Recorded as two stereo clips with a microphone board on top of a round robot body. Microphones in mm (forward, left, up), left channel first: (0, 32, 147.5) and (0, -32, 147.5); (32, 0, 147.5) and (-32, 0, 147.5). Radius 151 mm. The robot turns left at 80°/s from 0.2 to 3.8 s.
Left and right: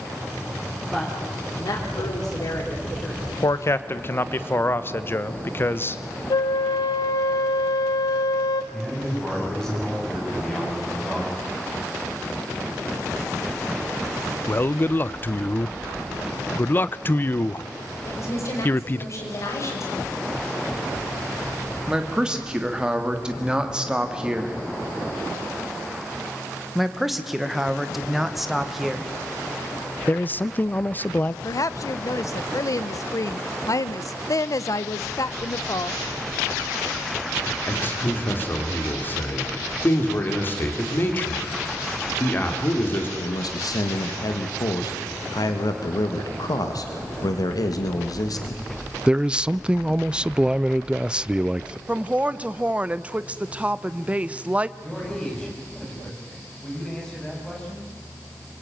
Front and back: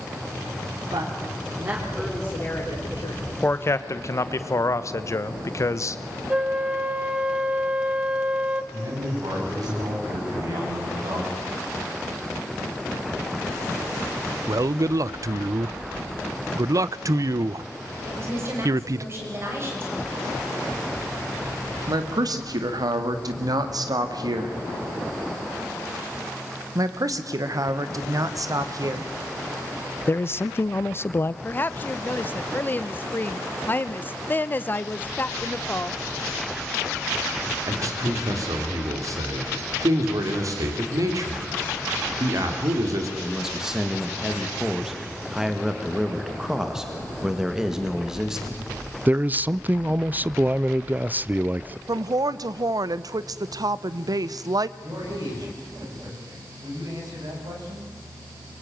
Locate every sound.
0.9 s a woman speaking: 175° right, 3.5 m; by 3.3 s 5° right, 3.5 m
3.4 s a man speaking: 65° left, 1.2 m; by 6.0 s 35° left, 1.2 m
6.3 s a flute: 105° left, 0.6 m
8.7 s a man speaking: 170° left, 8.5 m
14.5 s a man speaking: 150° left, 0.5 m
18.1 s a woman speaking: 130° left, 6 m
21.9 s a man speaking: 165° right, 2 m
26.8 s a man speaking: 175° right, 1.6 m
30.1 s a man speaking: 40° left, 0.7 m
31.4 s a woman speaking: 60° left, 0.8 m
37.7 s a man speaking: 150° left, 2.5 m
43.2 s a man speaking: 100° left, 1.9 m
49.1 s a man speaking: 150° right, 0.6 m
51.9 s a woman speaking: 160° right, 0.7 m
54.8 s a man speaking: 170° left, 7.5 m